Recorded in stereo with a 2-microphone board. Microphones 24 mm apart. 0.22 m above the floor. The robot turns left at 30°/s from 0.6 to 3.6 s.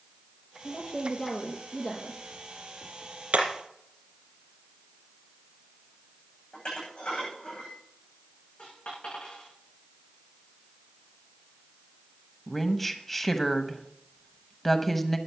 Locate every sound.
0.6 s a woman speaking: 80° left, 5.5 m; by 2.2 s 30° left, 5.5 m
3.3 s hammering: 65° right (ahead or behind), 3 m; by 3.5 s 70° right (ahead or behind), 3 m
6.5 s dishes clattering: 55° left (ahead or behind), 10 m
8.6 s a dropped coin: 75° left (ahead or behind), 9.5 m
12.5 s a woman speaking: 10° left (ahead or behind), 0.9 m